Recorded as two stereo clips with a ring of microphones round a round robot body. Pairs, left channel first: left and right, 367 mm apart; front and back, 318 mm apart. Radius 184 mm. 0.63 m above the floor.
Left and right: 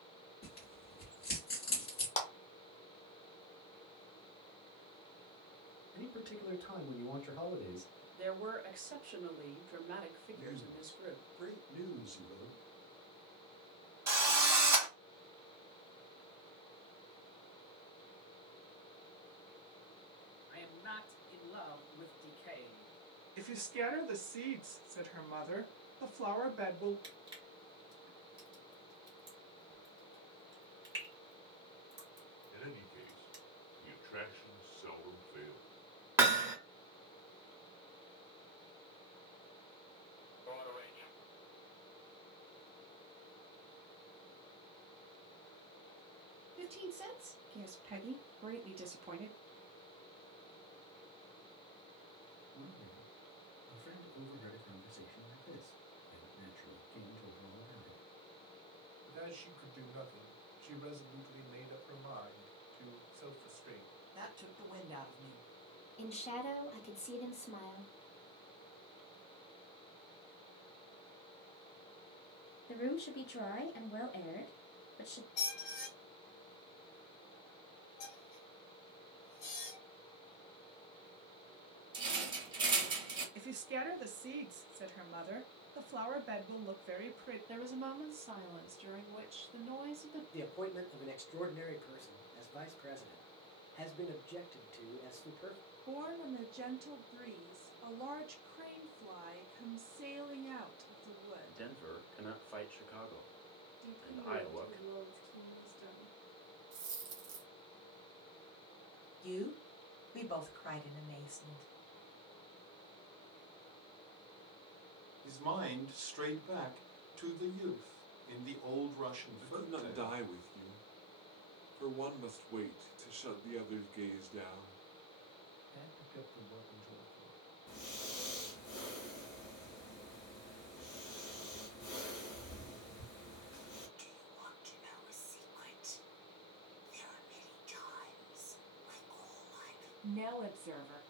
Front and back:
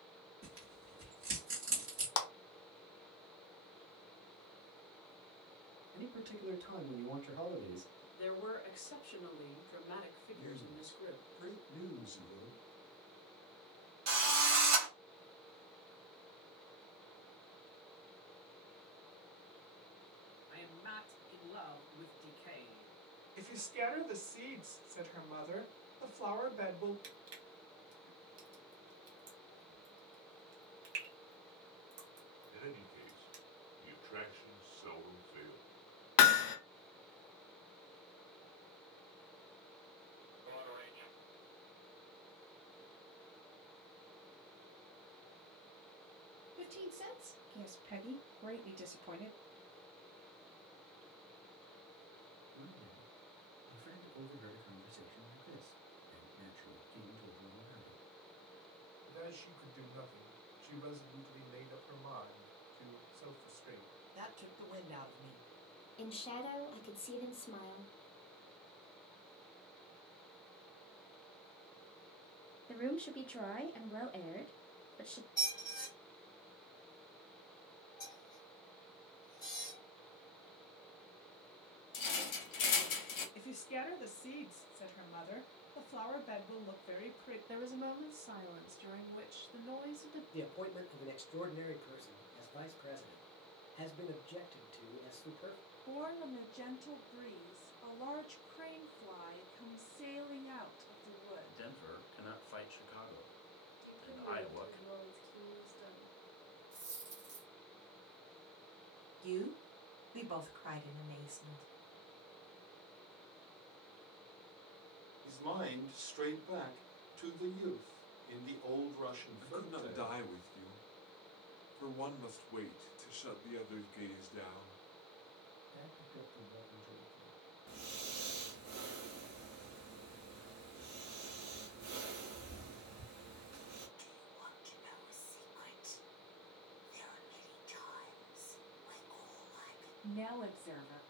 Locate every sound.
0.4 s tearing paper: 145° left, 1.7 m
2.2 s a clap: 20° left, 0.6 m
5.9 s a man speaking: 170° left, 1.8 m
8.1 s a woman speaking: 30° right, 0.9 m
10.3 s a man speaking: straight ahead, 0.9 m
14.1 s a drill: 170° right, 1.4 m
20.5 s a man speaking: 155° left, 1.9 m
23.4 s a woman speaking: 145° right, 1.5 m
27.0 s crushing: 165° right, 1.0 m
32.5 s a man speaking: 175° left, 1.7 m
36.2 s hammering: 5° right, 0.6 m
40.5 s a man speaking: 150° left, 0.7 m
46.6 s a woman speaking: 140° right, 0.6 m
52.5 s a man speaking: 155° left, 1.4 m
59.1 s a man speaking: 135° right, 1.7 m
64.2 s a man speaking: 150° right, 0.9 m
66.0 s a woman speaking: 45° left, 0.7 m
72.7 s a woman speaking: 80° left, 0.6 m
75.4 s a squeak: 80° left, 1.2 m
81.9 s a rattle: 15° right, 0.8 m
83.3 s a woman speaking: 55° right, 0.6 m
87.5 s a woman speaking: 150° right, 0.8 m
90.3 s a man speaking: 20° left, 0.8 m
95.9 s a woman speaking: 90° right, 0.8 m
101.5 s a man speaking: 5° left, 0.7 m
103.8 s a woman speaking: 175° left, 1.6 m
106.7 s a dropped coin: 130° right, 1.1 m
109.2 s a woman speaking: 155° left, 1.7 m
115.2 s a man speaking: 135° right, 1.3 m
119.4 s a man speaking: 20° right, 0.7 m
125.7 s a man speaking: 155° right, 1.7 m
127.7 s breathing: 140° left, 1.2 m
134.0 s whispering: 55° right, 1.1 m
140.0 s a woman speaking: 100° right, 1.2 m